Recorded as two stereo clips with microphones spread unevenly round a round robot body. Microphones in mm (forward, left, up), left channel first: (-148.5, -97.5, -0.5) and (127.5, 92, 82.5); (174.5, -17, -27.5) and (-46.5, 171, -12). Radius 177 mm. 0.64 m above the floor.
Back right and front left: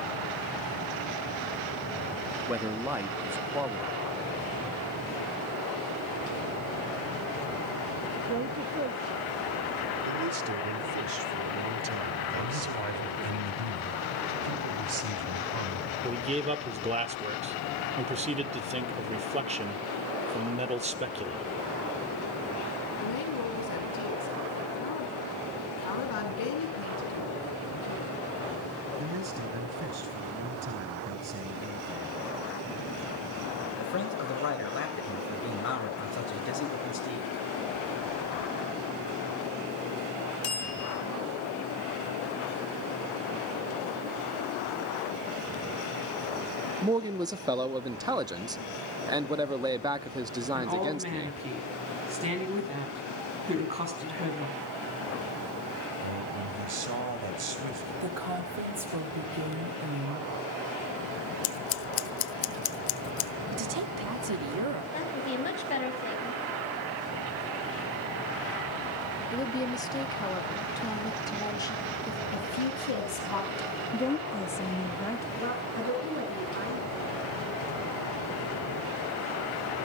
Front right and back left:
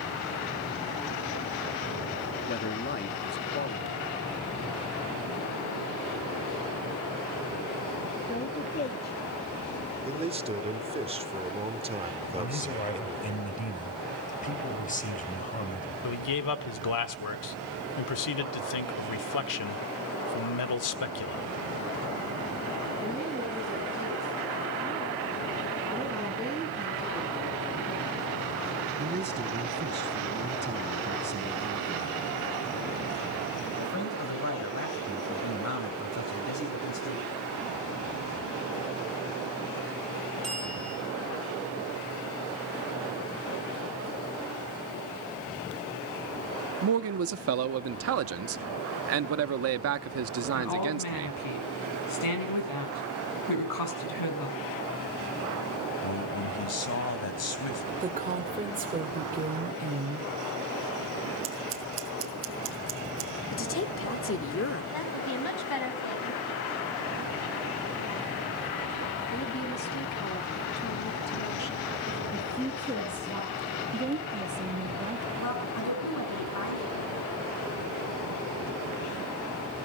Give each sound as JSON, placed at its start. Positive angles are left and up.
{"t": 2.5, "sound": "a man speaking", "azimuth_deg": -65, "distance_m": 0.7}
{"t": 8.3, "sound": "a woman speaking", "azimuth_deg": -10, "distance_m": 1.3}
{"t": 10.1, "sound": "a man speaking", "azimuth_deg": 70, "distance_m": 1.6}
{"t": 12.3, "sound": "a man speaking", "azimuth_deg": 25, "distance_m": 2.5}
{"t": 16.0, "sound": "a man speaking", "azimuth_deg": -40, "distance_m": 1.4}
{"t": 23.0, "sound": "a woman speaking", "azimuth_deg": -120, "distance_m": 9.0}
{"t": 29.0, "sound": "a man speaking", "azimuth_deg": 80, "distance_m": 5.0}
{"t": 33.8, "sound": "a man speaking", "azimuth_deg": -95, "distance_m": 3.0}
{"t": 40.4, "sound": "a bell", "azimuth_deg": -130, "distance_m": 9.0}
{"t": 46.8, "sound": "a man speaking", "azimuth_deg": 125, "distance_m": 0.7}
{"t": 50.5, "sound": "a woman speaking", "azimuth_deg": -40, "distance_m": 5.5}
{"t": 56.0, "sound": "a man speaking", "azimuth_deg": -5, "distance_m": 3.0}
{"t": 58.0, "sound": "a woman speaking", "azimuth_deg": 80, "distance_m": 2.0}
{"t": 61.4, "sound": "scissors", "azimuth_deg": -160, "distance_m": 1.3}
{"t": 63.5, "sound": "a woman speaking", "azimuth_deg": 0, "distance_m": 1.7}
{"t": 64.9, "sound": "a woman speaking", "azimuth_deg": -80, "distance_m": 4.0}
{"t": 69.3, "sound": "a woman speaking", "azimuth_deg": -85, "distance_m": 1.5}
{"t": 72.3, "sound": "a woman speaking", "azimuth_deg": -125, "distance_m": 7.5}
{"t": 73.9, "sound": "a woman speaking", "azimuth_deg": 180, "distance_m": 1.1}
{"t": 75.4, "sound": "a woman speaking", "azimuth_deg": -25, "distance_m": 7.5}